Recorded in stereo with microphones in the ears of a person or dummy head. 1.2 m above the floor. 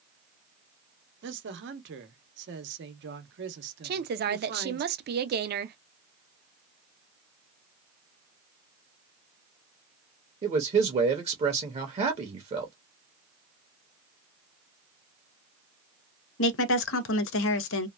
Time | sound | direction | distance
1.2 | a man speaking | 60° right (ahead or behind) | 0.9 m
3.8 | a woman speaking | 50° right (ahead or behind) | 0.5 m
10.4 | a man speaking | 30° right (ahead or behind) | 0.7 m
16.4 | a woman speaking | 65° left (ahead or behind) | 0.8 m